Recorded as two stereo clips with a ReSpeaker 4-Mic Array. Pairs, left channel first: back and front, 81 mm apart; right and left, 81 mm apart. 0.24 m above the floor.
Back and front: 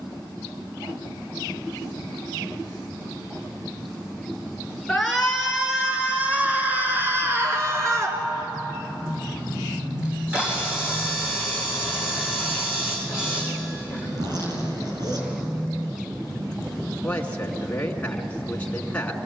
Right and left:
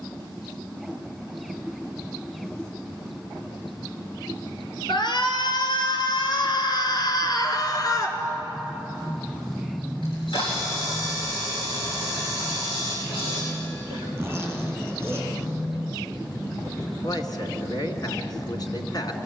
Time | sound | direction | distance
4.9 | a shout | 90° right | 3.5 m
10.0 | a camera shutter | 65° right | 9.5 m
14.1 | a zipper | 25° left | 5.5 m
17.0 | a man speaking | 110° right | 2 m